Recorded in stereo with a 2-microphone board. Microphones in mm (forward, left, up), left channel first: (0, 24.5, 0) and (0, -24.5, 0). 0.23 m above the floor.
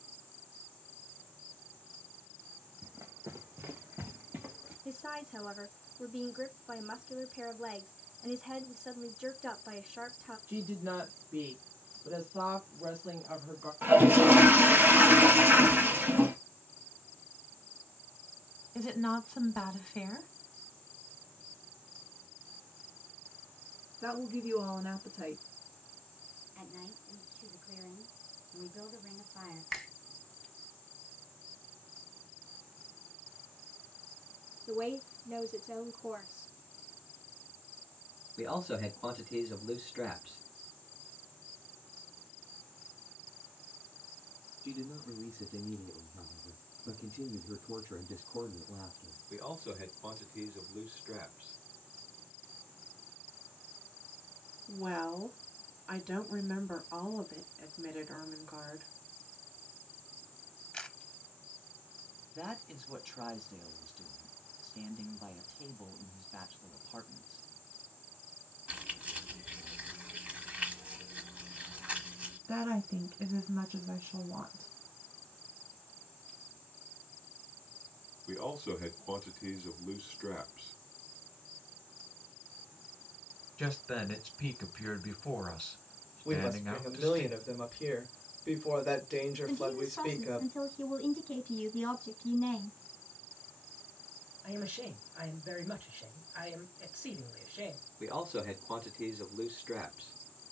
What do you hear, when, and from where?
2.8 s running footsteps: 75° right (ahead or behind), 1.2 m; by 4.8 s 35° right (ahead or behind), 3 m
4.8 s a woman speaking: 15° right (ahead or behind), 1.1 m
10.5 s a woman speaking: 40° right (ahead or behind), 1.4 m
13.8 s a toilet flushing: 45° right (ahead or behind), 1.2 m
18.8 s a woman speaking: 15° left (ahead or behind), 1.0 m
24.0 s a woman speaking: 35° right (ahead or behind), 2.5 m
26.6 s a woman speaking: 25° right (ahead or behind), 3 m
29.7 s a finger snap: 10° left (ahead or behind), 1.2 m
34.7 s a woman speaking: 25° right (ahead or behind), 1.9 m
38.4 s a man speaking: 10° right (ahead or behind), 1.8 m
44.6 s a man speaking: 60° right (ahead or behind), 2.5 m
49.3 s a man speaking: 35° right (ahead or behind), 2 m
54.7 s a woman speaking: 15° right (ahead or behind), 1.1 m
60.7 s a camera shutter: 20° left (ahead or behind), 0.6 m
62.3 s a man speaking: 5° right (ahead or behind), 1.0 m
68.7 s keys jangling: 30° right (ahead or behind), 1.2 m
72.5 s a woman speaking: 60° right (ahead or behind), 2.0 m
78.3 s a man speaking: 15° right (ahead or behind), 1.6 m
83.6 s a man speaking: 15° left (ahead or behind), 2.0 m
86.2 s a woman speaking: centre (ahead or behind), 2 m
89.5 s a woman speaking: 30° left (ahead or behind), 1.6 m
94.4 s a man speaking: 25° right (ahead or behind), 3 m
98.0 s a man speaking: 30° right (ahead or behind), 1.8 m